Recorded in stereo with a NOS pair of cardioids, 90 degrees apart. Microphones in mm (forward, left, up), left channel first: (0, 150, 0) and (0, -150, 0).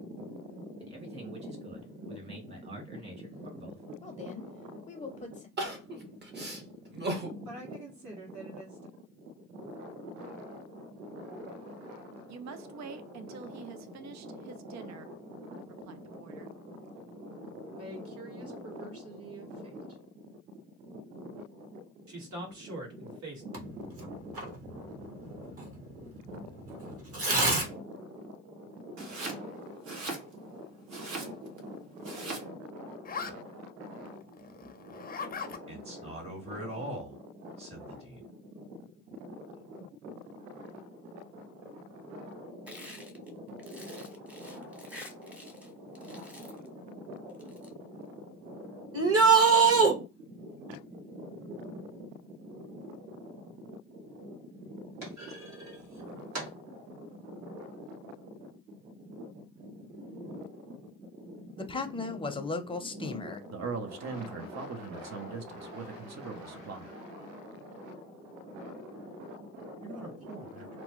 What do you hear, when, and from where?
0.8 s a man speaking: 35° right, 1.6 m
4.0 s a woman speaking: 15° left, 0.7 m
5.6 s crying: 35° right, 1.0 m
7.4 s a woman speaking: 65° right, 1.7 m
12.3 s a woman speaking: 60° right, 0.6 m
17.8 s a woman speaking: 50° right, 1.7 m
22.1 s a man speaking: 60° right, 1.9 m
23.5 s tearing paper: 45° right, 1.4 m
29.0 s chopping: 65° right, 1.2 m
33.0 s a zipper: 30° left, 0.6 m
35.7 s a man speaking: 45° right, 1.8 m
42.7 s crushing: 5° right, 0.9 m
48.9 s a shout: 45° right, 1.4 m
55.0 s a clunk: 65° right, 1.8 m
61.6 s a man speaking: 15° left, 0.7 m
63.5 s a man speaking: 55° right, 0.9 m
69.8 s a man speaking: 45° right, 2 m